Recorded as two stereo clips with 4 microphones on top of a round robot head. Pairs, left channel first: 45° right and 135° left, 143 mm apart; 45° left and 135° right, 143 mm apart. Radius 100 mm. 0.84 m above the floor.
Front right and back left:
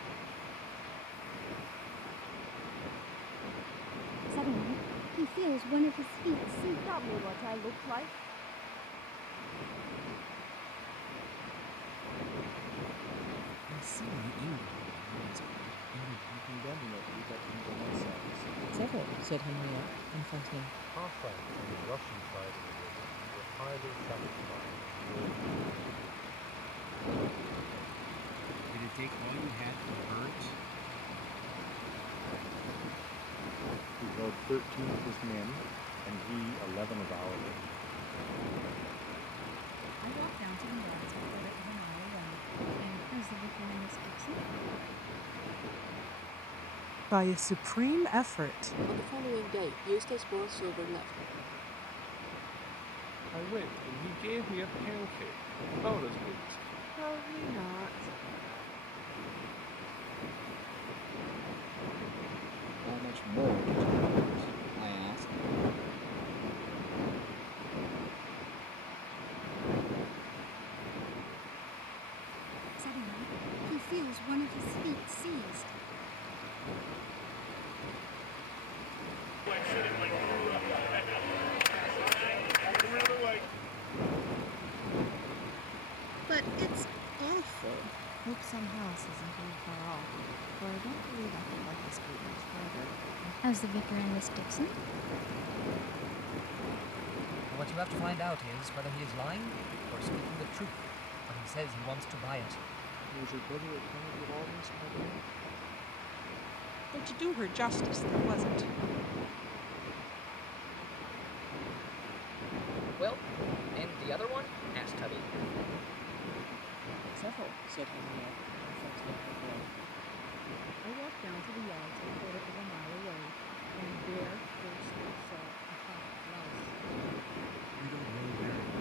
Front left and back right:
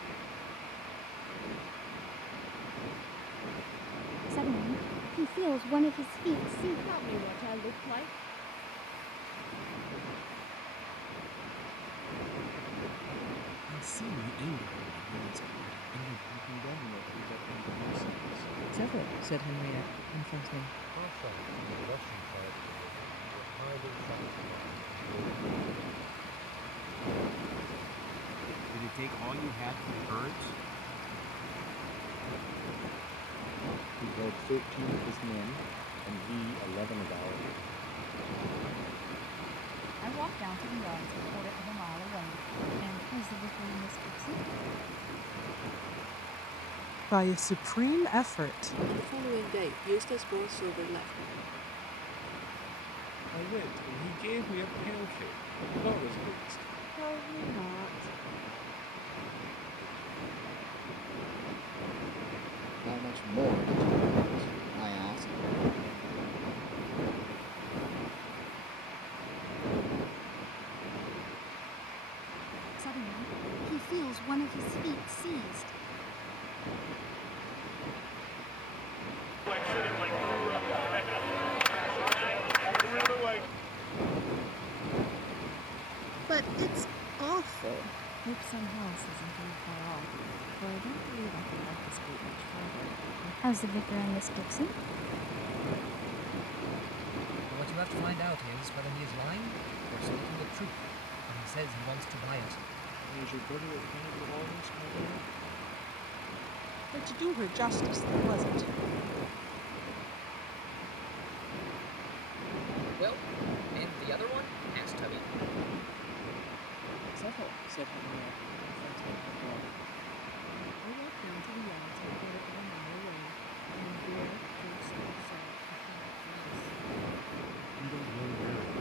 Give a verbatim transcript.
Suddenly, he feels one of his feet sink up. Me what I look like. I see my anger in the man's blood, and the people dominantly that can do themselves. Several, said Henriette, unfastening. Halfway from the Russian side of the river, we were highly satisfied. Did it take all you had for the birds? He held thirteen of his men, and we eleven of ours. I walked down to the yards a quarter of a mile away, and is the victory in this picture? By a supreme effort. On the following day, Eustace brought silver left. I went, and he gave me a pailful, about as big as. Probably not. How much more did you want? I asked. Suddenly, he feels one of his feet seized. But it's awful. Hope some house isn't very far off, for I don't believe I could like this boat much farther. How's the vicar and Miss Dixon? Well, what you have to find out is whether he is lying or speaking the truth, and he says he wants to buy it. Is your brother acquainted with all this, my dear? But to do her justice, there wasn't. Well, and the other one? asked Tubby. Several, said Henriette, and friends met her girl. I walked down to the yards a quarter of a mile away, and there first I saw a fat mouse. You don't know where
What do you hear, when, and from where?
4.3 s a woman speaking: 170° right; by 6.8 s 130° left
6.9 s a woman speaking: 60° left
13.7 s a woman speaking: 140° left
16.3 s a man speaking: 60° left
18.7 s a woman speaking: 80° left
20.8 s a man speaking: 135° right
28.7 s a man speaking: 150° left
34.0 s a man speaking: 35° left
40.0 s a woman speaking: 145° left
43.1 s a woman speaking: 100° left
47.1 s a woman speaking: 85° left
48.9 s a woman speaking: 165° right
53.3 s a man speaking: 55° left
57.0 s a woman speaking: 60° left
62.9 s a man speaking: 170° left
72.8 s a woman speaking: 110° left
79.5 s a clap: 35° right
86.3 s a woman speaking: 160° left
88.2 s a woman speaking: 10° left
93.4 s a woman speaking: 30° right
97.5 s a man speaking: 135° right
103.1 s a man speaking: 75° left
106.9 s a woman speaking: 125° right
113.0 s a man speaking: 130° right
117.2 s a woman speaking: 80° left
120.8 s a woman speaking: 50° left
127.8 s a man speaking: 110° left